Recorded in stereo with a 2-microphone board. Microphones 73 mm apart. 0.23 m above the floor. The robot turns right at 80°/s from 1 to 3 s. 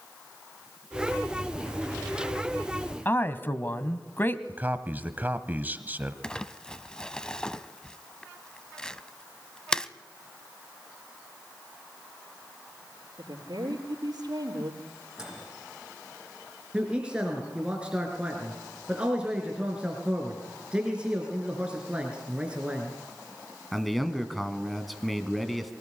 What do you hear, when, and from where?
3.0 s a man speaking: 30° left (ahead or behind), 1.3 m
4.5 s a man speaking: 25° right (ahead or behind), 1.2 m
6.2 s crumpling: 10° left (ahead or behind), 0.6 m
13.2 s a woman speaking: 60° right (ahead or behind), 4.5 m
15.2 s a microwave: 10° right (ahead or behind), 9.5 m
16.7 s a man speaking: 15° right (ahead or behind), 3.5 m
23.7 s a man speaking: centre (ahead or behind), 2 m